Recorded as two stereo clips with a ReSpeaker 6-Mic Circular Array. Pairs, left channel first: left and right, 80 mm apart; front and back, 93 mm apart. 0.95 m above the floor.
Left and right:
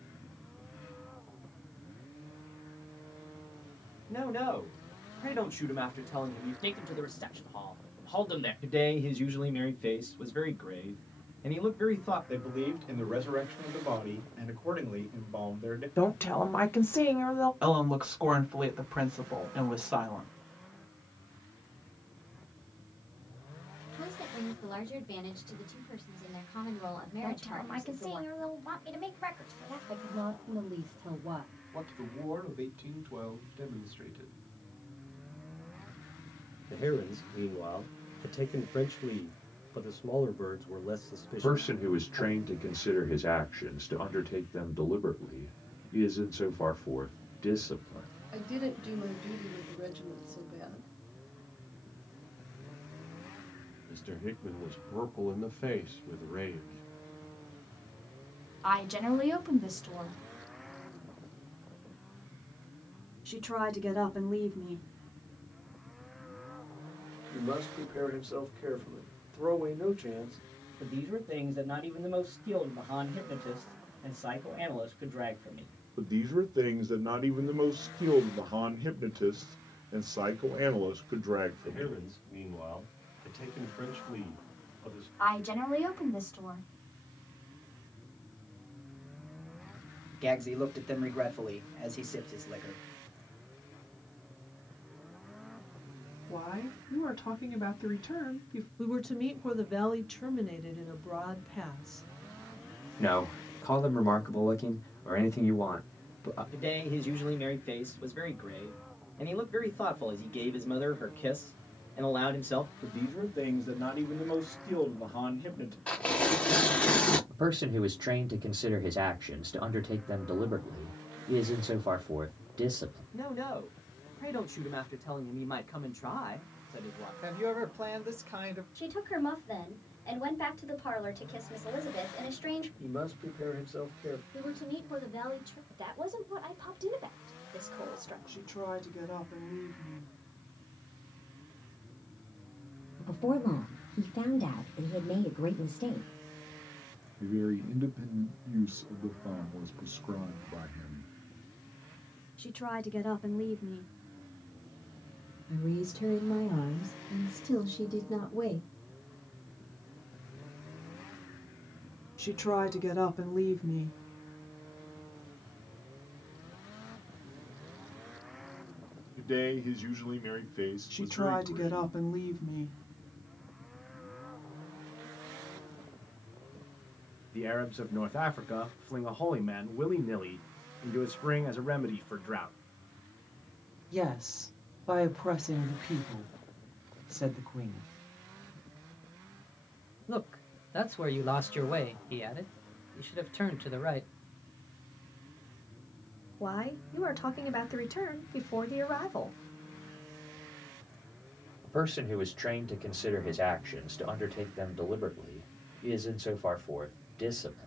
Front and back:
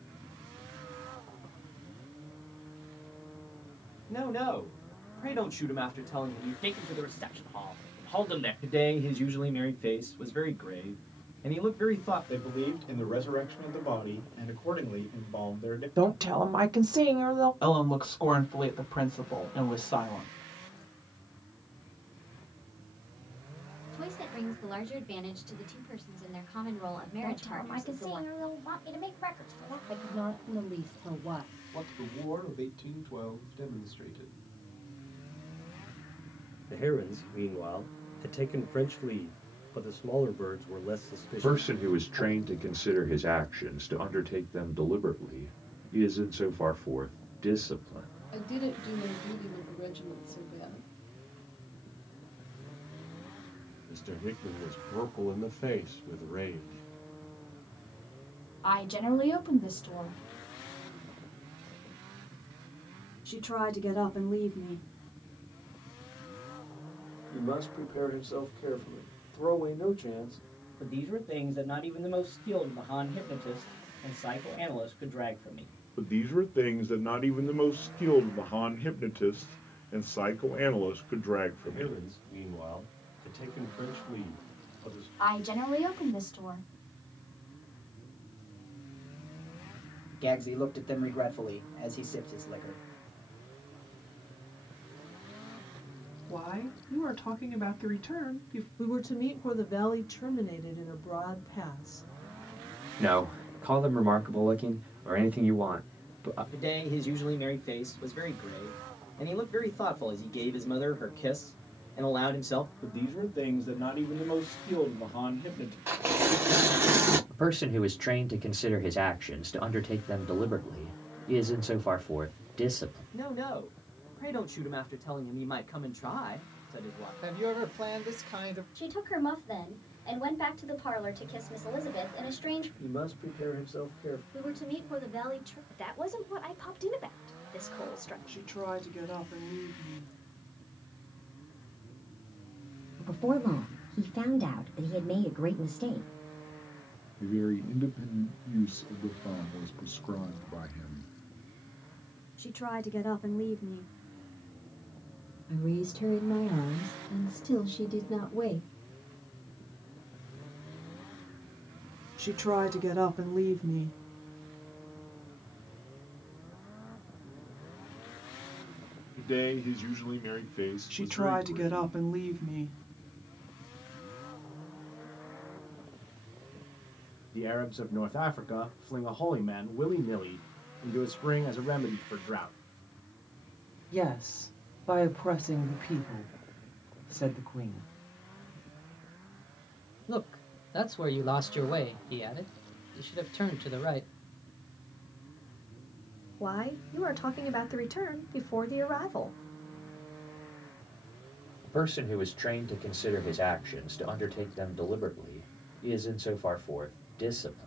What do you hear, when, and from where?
4.1 s a man speaking: 45° left, 1.3 m
6.6 s a man speaking: 70° left, 0.8 m
8.6 s a man speaking: 45° left, 0.7 m
12.3 s a man speaking: 10° right, 1.4 m
16.0 s a woman speaking: 145° left, 0.5 m
17.6 s a woman speaking: 15° right, 1.0 m
23.9 s a woman speaking: 95° left, 1.0 m
27.2 s a woman speaking: 10° left, 0.9 m
29.9 s a woman speaking: 110° right, 0.6 m
31.7 s a man speaking: 25° right, 1.4 m
36.7 s a man speaking: 55° left, 0.6 m
41.3 s a man speaking: 130° left, 0.6 m
48.3 s a woman speaking: 15° right, 1.5 m
53.9 s a man speaking: 35° left, 0.7 m
58.6 s a woman speaking: straight ahead, 1.0 m
63.2 s a woman speaking: straight ahead, 1.2 m
67.3 s a man speaking: 10° right, 1.4 m
70.8 s a man speaking: 50° right, 1.1 m
76.0 s a man speaking: 65° right, 0.7 m
81.6 s a man speaking: 10° left, 1.6 m
85.2 s a woman speaking: 30° left, 1.6 m
90.2 s a man speaking: 10° left, 1.3 m
96.3 s a woman speaking: 70° left, 1.4 m
98.8 s a woman speaking: 10° left, 0.6 m
103.0 s a man speaking: 110° left, 0.7 m
106.5 s a man speaking: 40° left, 1.1 m
112.8 s a man speaking: 45° left, 1.7 m
115.9 s tearing paper: 145° left, 0.5 m
117.3 s a man speaking: 95° right, 0.5 m
123.1 s a man speaking: 45° left, 0.8 m
127.2 s a woman speaking: 140° right, 0.6 m
128.8 s a woman speaking: 50° left, 1.8 m
132.8 s a man speaking: 5° right, 1.4 m
134.3 s a woman speaking: 90° left, 1.0 m
135.7 s a woman speaking: 80° right, 0.7 m
138.3 s a woman speaking: 80° left, 1.1 m
143.0 s a woman speaking: 80° left, 0.7 m
147.2 s a man speaking: 50° right, 0.6 m
152.4 s a woman speaking: 35° left, 0.5 m
155.5 s a woman speaking: 45° left, 1.1 m
162.2 s a woman speaking: 130° left, 0.7 m
169.2 s a man speaking: 50° left, 1.0 m
170.9 s a woman speaking: 100° left, 0.7 m
177.3 s a man speaking: 25° left, 0.5 m
183.9 s a woman speaking: 20° right, 0.8 m
190.1 s a man speaking: 30° left, 0.5 m
196.4 s a woman speaking: 50° left, 0.6 m
201.6 s a man speaking: straight ahead, 1.3 m